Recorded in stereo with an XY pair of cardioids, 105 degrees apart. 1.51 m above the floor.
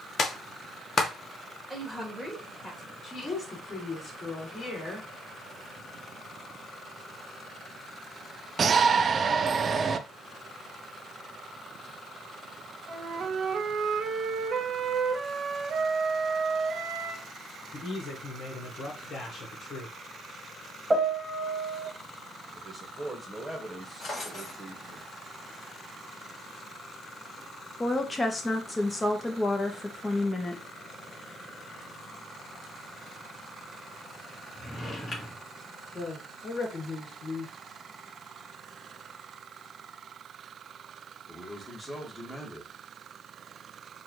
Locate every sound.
0.2 s a clap: 45° left, 1.2 m
1.7 s a woman speaking: 10° left, 2.5 m
3.0 s a woman speaking: 30° left, 3 m
8.6 s a shout: 40° right, 0.6 m
12.9 s a flute: 45° right, 0.6 m
17.7 s a man speaking: 60° left, 1.2 m
20.9 s a piano: 10° right, 1.6 m
22.6 s a man speaking: 10° right, 1.5 m
24.0 s a drawer: 45° left, 2.0 m
27.8 s a woman speaking: 20° left, 1.1 m
34.5 s a drawer: 30° left, 1.8 m
36.0 s a woman speaking: 45° left, 1.8 m
41.3 s a man speaking: 10° left, 1.7 m